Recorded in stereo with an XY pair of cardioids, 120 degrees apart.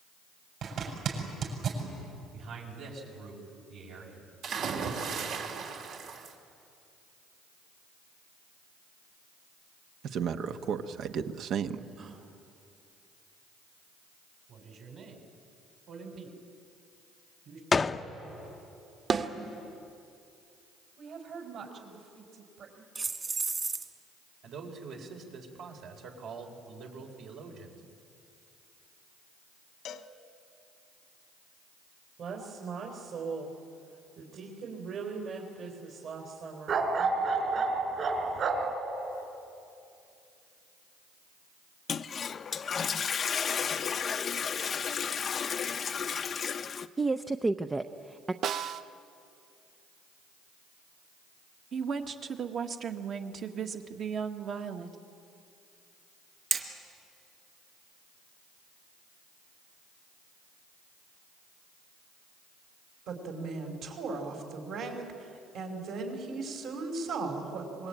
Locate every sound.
0.6 s a zipper: 55° right, 7 m
2.3 s a man speaking: 70° right, 6.5 m
4.4 s a splash: 65° right, 3.5 m
10.0 s a man speaking: 60° right, 1.2 m
12.0 s a gasp: 45° right, 4.5 m
14.5 s a man speaking: 50° right, 5.5 m
17.7 s a gunshot: 25° left, 0.7 m
19.1 s a snare drum: 40° right, 1.7 m
21.0 s a woman speaking: 55° right, 5.5 m
22.9 s keys jangling: 30° right, 2 m
24.4 s a man speaking: 65° right, 4.5 m
29.9 s a cowbell: 65° left, 1.3 m
32.2 s a woman speaking: 55° right, 4 m
36.7 s a dog barking: 45° right, 4.5 m
41.9 s a toilet flushing: 40° left, 0.7 m
47.0 s a woman speaking: 15° right, 0.5 m
48.4 s a snare drum: 55° right, 0.8 m
51.7 s a woman speaking: 50° right, 1.8 m
56.5 s hammering: 30° right, 2.5 m
63.1 s a woman speaking: 65° right, 5 m